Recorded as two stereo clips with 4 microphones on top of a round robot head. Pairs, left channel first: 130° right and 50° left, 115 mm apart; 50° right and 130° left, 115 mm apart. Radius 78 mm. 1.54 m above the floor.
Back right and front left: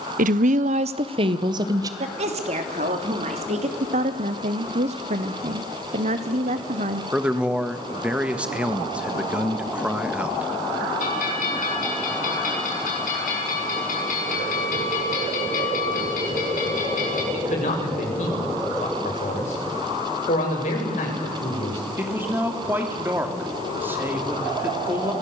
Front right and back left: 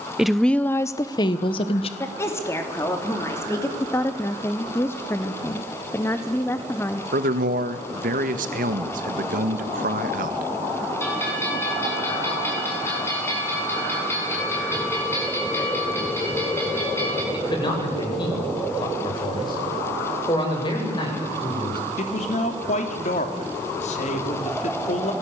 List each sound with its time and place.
0.2 s a woman speaking: 45° left, 0.8 m; by 1.9 s 10° right, 1.4 m
2.0 s a woman speaking: 15° left, 2.5 m
3.8 s a woman speaking: 20° left, 0.9 m
7.1 s a man speaking: 135° left, 1.6 m
11.0 s a bell: 120° right, 6 m
17.3 s a man speaking: 105° right, 7 m
22.0 s a man speaking: 25° right, 3 m